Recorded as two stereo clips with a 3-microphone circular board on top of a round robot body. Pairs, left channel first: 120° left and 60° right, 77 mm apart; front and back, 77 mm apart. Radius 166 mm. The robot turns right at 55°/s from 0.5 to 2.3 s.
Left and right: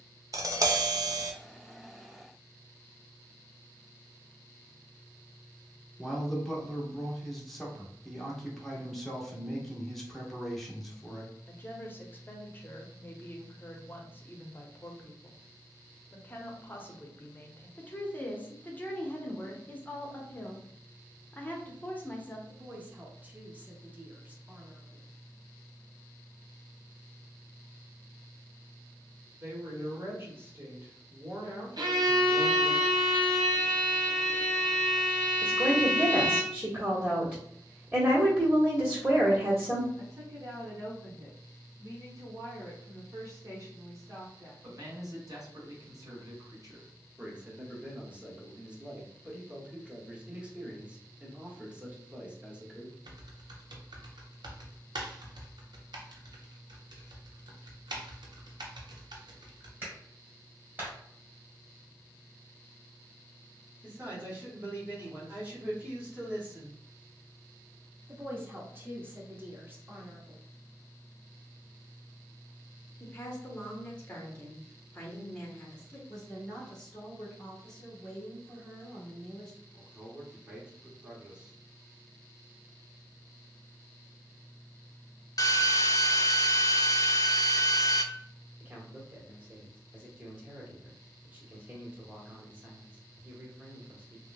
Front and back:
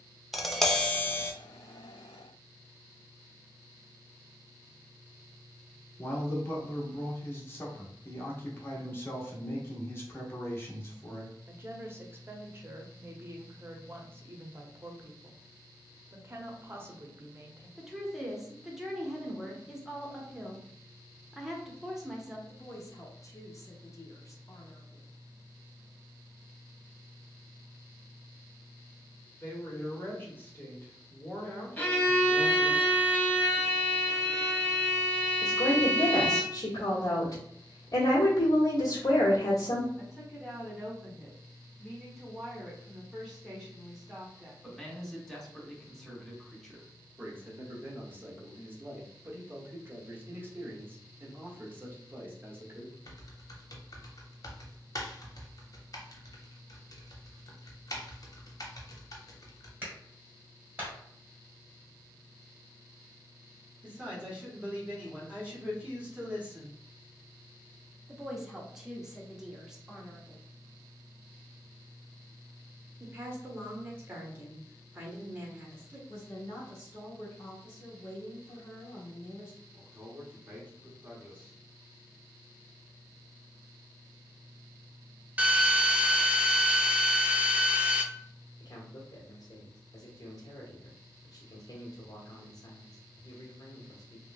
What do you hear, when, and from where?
0.3 s tapping: 90° right, 0.6 m; by 1.3 s 45° right, 0.6 m
6.0 s a man speaking: 35° left, 1.3 m
11.5 s a woman speaking: 155° left, 0.9 m
17.8 s a woman speaking: 100° left, 1.1 m
22.5 s a woman speaking: straight ahead, 1.1 m
29.4 s a woman speaking: 35° right, 1.4 m
31.8 s a violin: 70° right, 1.2 m
35.4 s a woman speaking: 10° left, 1.4 m
40.0 s a woman speaking: 90° right, 1.2 m
44.6 s a man speaking: 85° right, 1.6 m
47.2 s a man speaking: 130° right, 1.3 m
53.1 s typing on a keyboard: 40° right, 0.8 m
59.8 s a clap: 120° right, 1.7 m
63.8 s a man speaking: 115° right, 1.7 m
68.1 s a woman speaking: 100° right, 1.2 m
73.0 s a woman speaking: 160° left, 1.0 m
76.1 s a woman speaking: 35° left, 1.3 m
79.7 s a man speaking: 125° right, 1.8 m
85.4 s a drill: 115° left, 0.5 m
88.6 s a man speaking: 5° left, 1.2 m